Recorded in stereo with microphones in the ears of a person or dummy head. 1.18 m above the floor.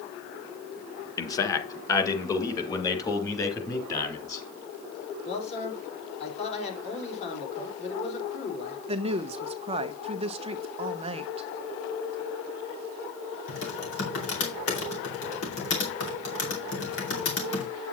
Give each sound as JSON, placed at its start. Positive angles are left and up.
{"t": 1.2, "sound": "a man speaking", "side_deg": 20, "distance_m": 1.3}
{"t": 5.2, "sound": "a man speaking", "side_deg": 40, "distance_m": 3.5}
{"t": 8.9, "sound": "a woman speaking", "side_deg": -25, "distance_m": 0.6}
{"t": 13.5, "sound": "typing on a keyboard", "side_deg": 80, "distance_m": 2.5}